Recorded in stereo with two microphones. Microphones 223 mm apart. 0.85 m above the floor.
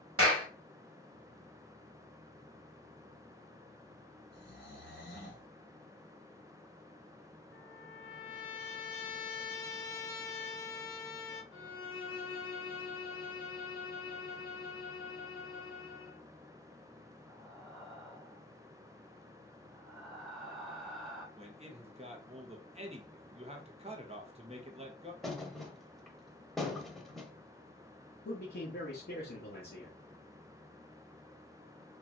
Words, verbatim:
When it has got hold of anything, you have to cut it off to make it let go. Food became very scarce in Valencia.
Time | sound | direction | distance
0.2 | a clap | 85° right | 1.2 m
4.3 | snoring | 45° left (ahead or behind) | 1.4 m
7.5 | a trumpet | 75° left (ahead or behind) | 0.8 m
11.5 | a violin | 70° left (ahead or behind) | 0.8 m
17.3 | breathing | centre (ahead or behind) | 0.8 m
21.4 | a man speaking | 25° right (ahead or behind) | 0.7 m
25.2 | a thud | centre (ahead or behind) | 0.7 m
28.2 | a man speaking | 45° left (ahead or behind) | 0.8 m